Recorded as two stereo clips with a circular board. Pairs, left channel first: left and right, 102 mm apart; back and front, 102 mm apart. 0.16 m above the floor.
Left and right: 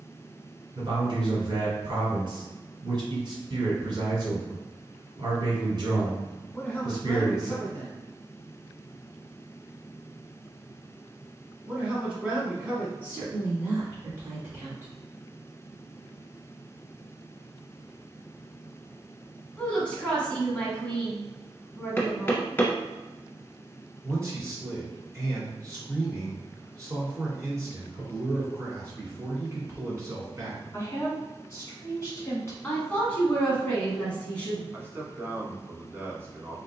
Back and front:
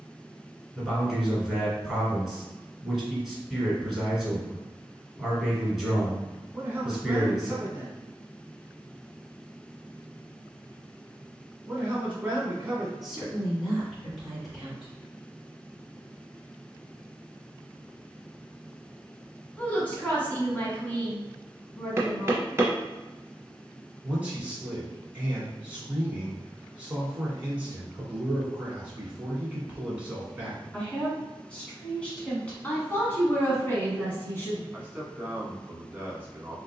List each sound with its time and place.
0.8 s a man speaking: 90° right, 2.0 m
6.5 s a man speaking: 35° left, 1.1 m
11.7 s a man speaking: 35° right, 1.1 m
13.0 s a woman speaking: 85° right, 1.6 m
19.6 s a woman speaking: 145° left, 1.1 m
22.0 s knocking: 35° left, 1.0 m
24.0 s a man speaking: 65° right, 1.6 m
30.7 s a woman speaking: 115° left, 1.6 m
32.6 s a woman speaking: 145° left, 1.1 m
34.7 s a man speaking: 50° right, 1.2 m